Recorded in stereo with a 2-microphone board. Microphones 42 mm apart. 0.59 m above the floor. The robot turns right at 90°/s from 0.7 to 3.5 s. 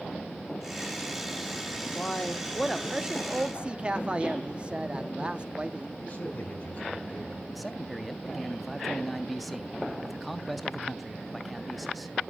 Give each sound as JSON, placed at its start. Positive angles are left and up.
{"t": 1.9, "sound": "a man speaking", "side_deg": 25, "distance_m": 0.6}
{"t": 6.0, "sound": "a man speaking", "side_deg": 35, "distance_m": 6.0}
{"t": 7.5, "sound": "a man speaking", "side_deg": 0, "distance_m": 0.6}